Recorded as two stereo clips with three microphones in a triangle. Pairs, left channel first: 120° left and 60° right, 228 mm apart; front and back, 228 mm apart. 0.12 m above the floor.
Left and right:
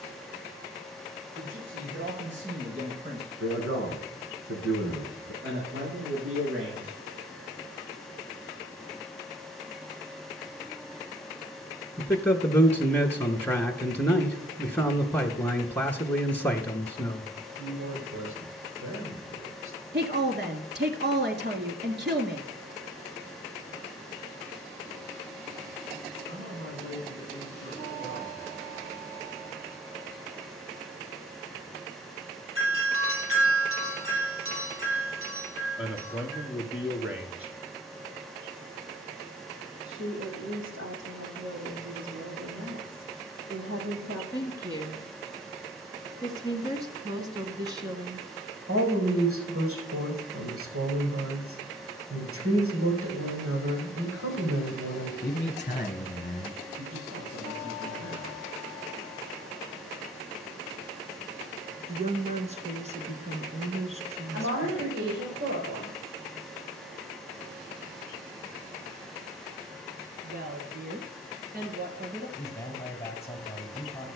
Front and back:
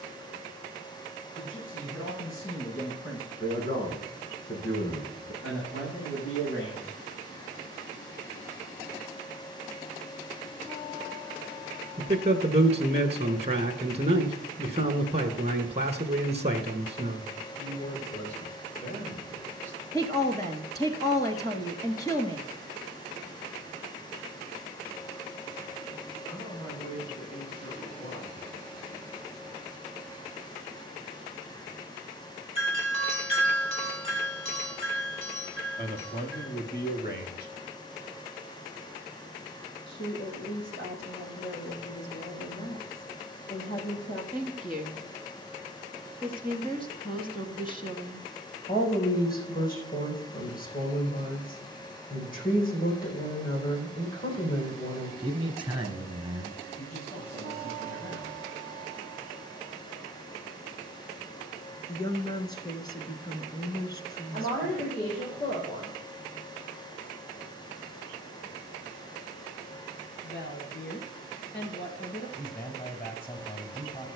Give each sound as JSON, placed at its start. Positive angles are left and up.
{"t": 1.4, "sound": "a man speaking", "azimuth_deg": -30, "distance_m": 6.0}
{"t": 3.4, "sound": "a man speaking", "azimuth_deg": -55, "distance_m": 5.5}
{"t": 5.4, "sound": "a man speaking", "azimuth_deg": -25, "distance_m": 7.5}
{"t": 12.0, "sound": "a man speaking", "azimuth_deg": -170, "distance_m": 1.1}
{"t": 17.6, "sound": "a man speaking", "azimuth_deg": -50, "distance_m": 3.5}
{"t": 19.9, "sound": "a woman speaking", "azimuth_deg": -70, "distance_m": 1.6}
{"t": 26.2, "sound": "a man speaking", "azimuth_deg": -45, "distance_m": 8.0}
{"t": 32.5, "sound": "a doorbell", "azimuth_deg": -60, "distance_m": 4.0}
{"t": 35.8, "sound": "a man speaking", "azimuth_deg": 20, "distance_m": 1.9}
{"t": 39.9, "sound": "a woman speaking", "azimuth_deg": -35, "distance_m": 4.5}
{"t": 44.3, "sound": "a woman speaking", "azimuth_deg": -15, "distance_m": 1.3}
{"t": 48.7, "sound": "a woman speaking", "azimuth_deg": -50, "distance_m": 5.0}
{"t": 55.2, "sound": "a man speaking", "azimuth_deg": 100, "distance_m": 1.3}
{"t": 56.8, "sound": "a man speaking", "azimuth_deg": -45, "distance_m": 7.0}
{"t": 61.9, "sound": "a woman speaking", "azimuth_deg": -50, "distance_m": 1.3}
{"t": 64.3, "sound": "a woman speaking", "azimuth_deg": -45, "distance_m": 5.0}
{"t": 70.2, "sound": "a woman speaking", "azimuth_deg": -25, "distance_m": 2.0}
{"t": 72.4, "sound": "a man speaking", "azimuth_deg": 45, "distance_m": 3.5}